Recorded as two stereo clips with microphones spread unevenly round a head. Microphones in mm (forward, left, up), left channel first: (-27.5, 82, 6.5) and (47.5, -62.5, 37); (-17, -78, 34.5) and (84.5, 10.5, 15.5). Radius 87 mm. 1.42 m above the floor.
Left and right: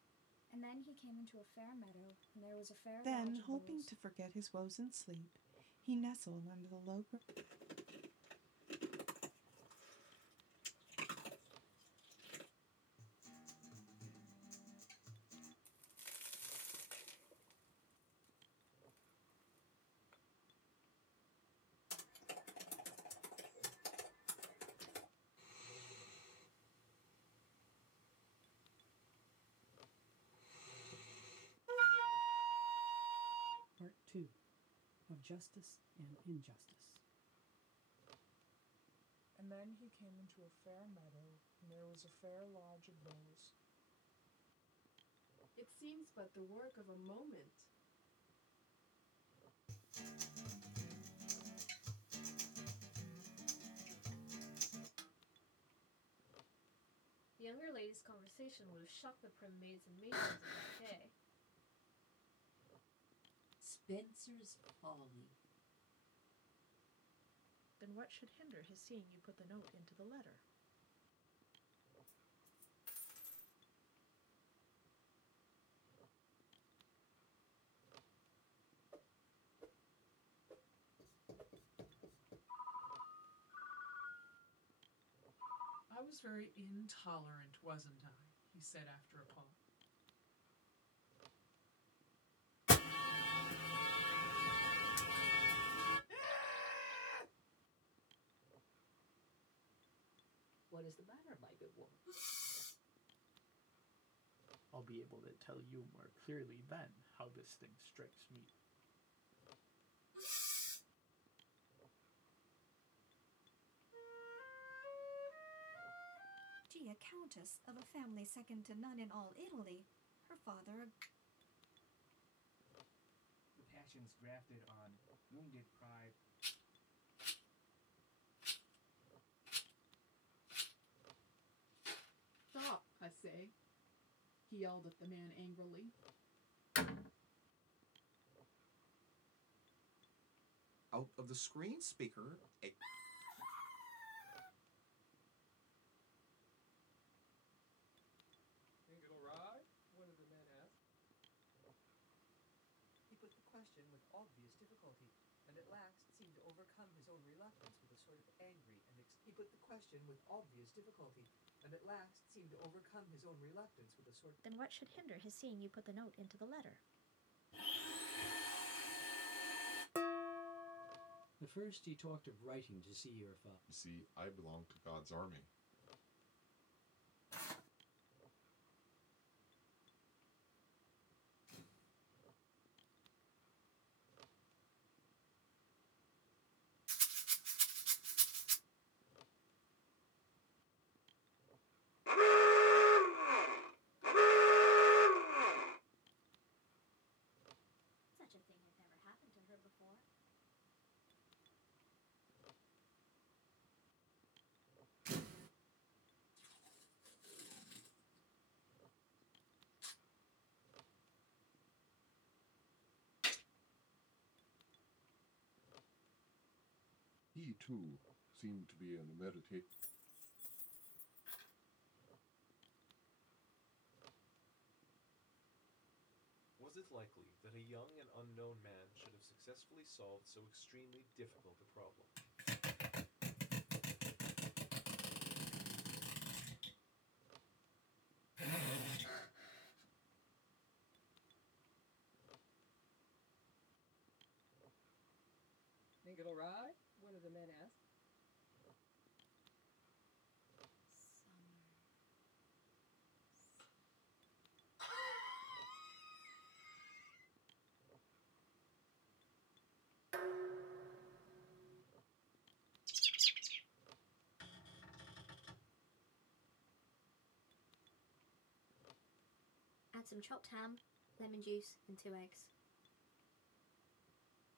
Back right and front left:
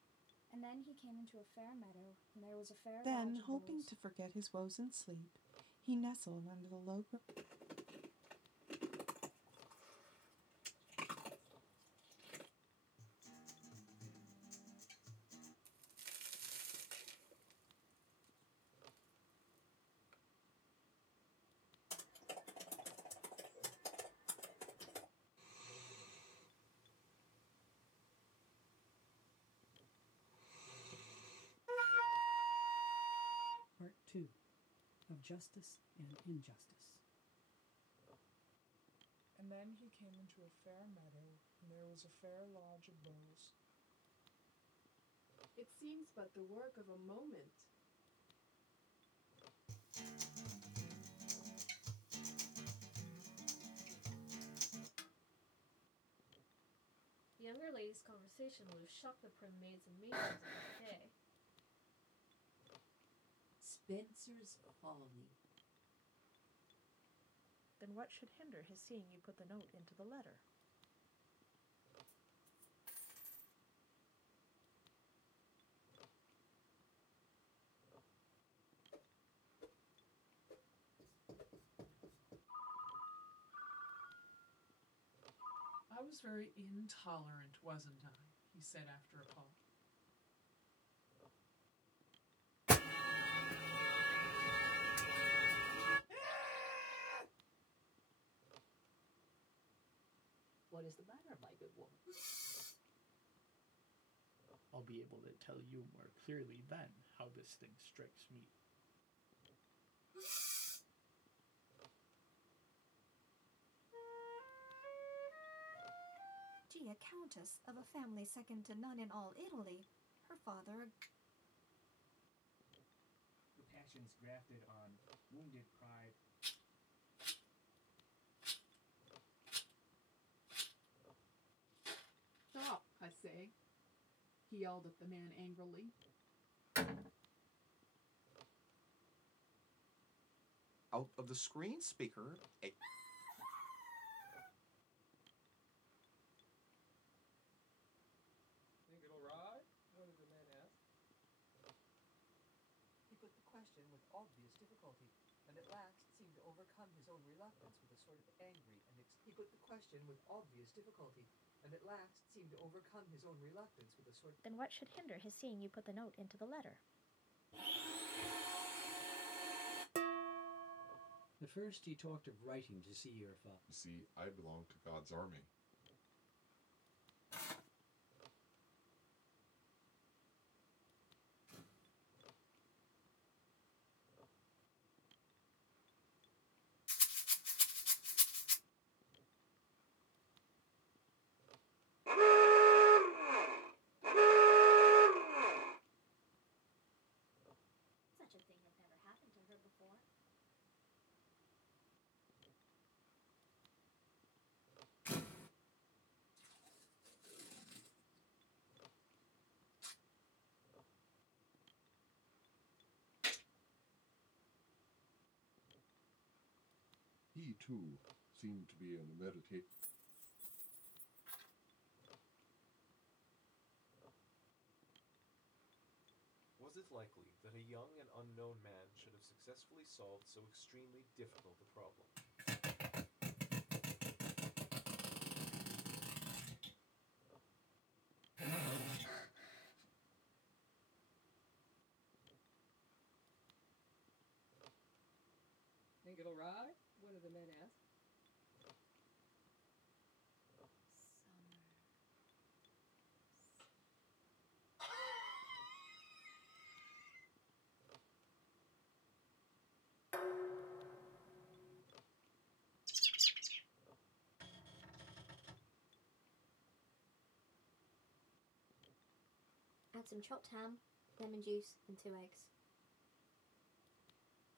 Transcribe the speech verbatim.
And then he came into a fair meadow, and there was a fair Then, hoping bulls. to forget his woes in sleep, he nestled under the low gr- Part two of Justice and Injustice. And then he came into a fair meadow, and there was a fair lodge of bulls. It seems but the work of a moment. The younger lady's conversation would have shocked the prim maids and matrons of that day. Spencer's Folly. Then what should hinder his seeing you put the note into the letter? I was very intolerant, wasn't I? He said after a pause. What is the matter, my good woman? I'll be able to tell you more clearly then how this thing strikes me. She a countess of a family second to none in all Italy. Her father... The passions grafted on wounded pride. Stop, I say, he yelled at the man angrily. Out of the screen speaker, a... Think it'll ride? What did the man ask? He put the question with obvious difficulty, and at last seemed to overcome his own reluctance with a sort of angry and ex- He put the question with obvious difficulty, and at last seemed to overcome his own reluctance with a sort of... Then what should hinder his seeing you put the note into the letter? The first he talked of writing to see your father. You see, I belong to God's army. He, too, seemed to be in a meditation. Was it likely that a young and unknown man should have successfully solved so extremely difficult a problem? Think it'll ride? One of the men asked. Add some chopped ham, lemon juice, and two eggs.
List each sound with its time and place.
0.5 s a woman speaking: 155° left, 1.0 m
3.0 s a woman speaking: 15° right, 0.7 m
7.3 s chewing: 135° left, 2.5 m
13.0 s a guitar: 160° right, 0.9 m
15.7 s a crack: 35° left, 0.8 m
21.9 s typing on a keyboard: 150° left, 2.5 m
25.4 s snoring: 100° left, 1.7 m
31.7 s a flute: 60° right, 1.4 m
33.8 s a man speaking: 115° right, 0.5 m
39.4 s a woman speaking: 5° left, 1.1 m
45.6 s a woman speaking: 130° left, 2.5 m
49.7 s a guitar: 10° right, 1.6 m
55.0 s a snare drum: 125° right, 0.6 m
57.4 s a woman speaking: 160° left, 1.5 m
60.1 s breathing: 140° left, 0.6 m
63.6 s a woman speaking: 110° left, 1.8 m
67.8 s a woman speaking: 35° right, 0.7 m
72.1 s a dropped coin: 125° left, 2.5 m
78.9 s a whoosh: 140° right, 0.5 m
81.0 s writing: 150° left, 2 m
82.5 s a ringtone: 170° left, 1.1 m
85.9 s a woman speaking: 150° left, 2 m
92.7 s an alarm: 125° left, 1.5 m
96.1 s a scream: 125° left, 2.5 m
100.7 s a man speaking: 135° left, 2 m
102.1 s breathing: 150° left, 0.9 m
104.7 s a man speaking: 10° left, 0.7 m
110.1 s breathing: 110° left, 2 m
113.9 s a flute: 125° left, 2 m
116.7 s a woman speaking: 20° right, 0.8 m
121.0 s a finger snap: 115° left, 1.6 m
123.5 s a man speaking: 160° left, 1.8 m
126.4 s a rattle: 145° left, 2.5 m
132.5 s a woman speaking: 160° left, 1.6 m
136.8 s a door slam: 120° left, 0.8 m
140.9 s a man speaking: 45° right, 0.9 m
142.8 s laughter: 125° left, 1.3 m
148.9 s a woman speaking: 150° left, 1.5 m
153.1 s a woman speaking: 135° left, 3 m
159.2 s a woman speaking: 145° left, 2 m
164.4 s a woman speaking: 55° right, 0.5 m
167.5 s a blender: 120° left, 3 m
169.9 s dishes clattering: 5° left, 0.7 m
171.4 s a man speaking: 175° left, 1.4 m
173.7 s a man speaking: 170° left, 1.3 m
177.3 s tearing paper: 160° right, 0.6 m
181.5 s a camera shutter: 120° left, 1.6 m
186.9 s a rattle: 105° right, 0.9 m
192.1 s an alarm: 105° left, 0.8 m
198.2 s a woman speaking: 130° left, 2.5 m
205.1 s a camera shutter: 70° right, 0.7 m
206.4 s tape being pulled: 150° left, 1.9 m
213.2 s a gunshot: 125° left, 3 m
217.3 s a man speaking: 25° left, 0.9 m
219.7 s keys jangling: 125° left, 2.5 m
226.6 s a man speaking: 150° left, 1.5 m
232.2 s a zipper: 130° left, 2 m
239.0 s breathing: 150° left, 2 m
246.0 s a woman speaking: 160° left, 1.8 m
250.9 s whispering: 120° left, 2.5 m
253.6 s a cough: 130° left, 1.4 m
260.1 s dishes clattering: 70° right, 0.8 m
262.9 s a bird: 25° right, 0.7 m
264.4 s a cupboard door: 120° left, 3 m
269.9 s a woman speaking: 110° left, 1.2 m